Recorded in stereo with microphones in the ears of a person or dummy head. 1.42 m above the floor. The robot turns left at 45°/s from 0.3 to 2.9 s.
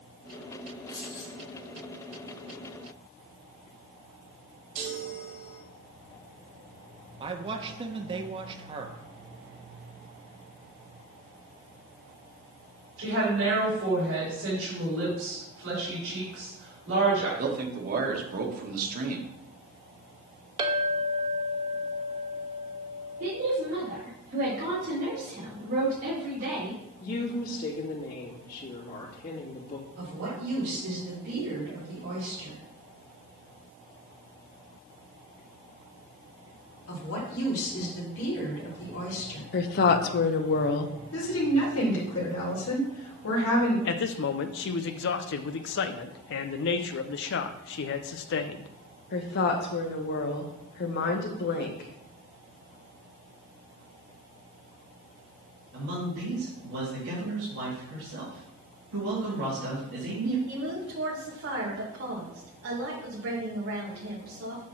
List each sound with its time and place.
0.9 s keys jangling: 30° right (ahead or behind), 3 m; by 1.3 s 15° right (ahead or behind), 3 m
4.8 s a chime: 40° right (ahead or behind), 1.4 m
7.2 s a man speaking: 25° right (ahead or behind), 1.0 m
13.0 s a woman speaking: 80° right, 4.5 m
17.4 s a man speaking: 45° right (ahead or behind), 1.3 m
20.6 s a clink: 20° right (ahead or behind), 1.0 m
23.2 s a woman speaking: 55° right (ahead or behind), 4.5 m
27.0 s a woman speaking: 60° left (ahead or behind), 2 m
30.0 s a woman speaking: 70° right (ahead or behind), 3.5 m
36.9 s a woman speaking: 85° left, 2.5 m
39.5 s a woman speaking: 60° left (ahead or behind), 0.8 m
41.1 s a woman speaking: 90° left, 2.5 m
43.9 s a man speaking: 60° left (ahead or behind), 0.6 m
49.1 s a woman speaking: 55° left (ahead or behind), 1.1 m
55.7 s a man speaking: 70° right (ahead or behind), 3 m
60.5 s a woman speaking: 65° right (ahead or behind), 2 m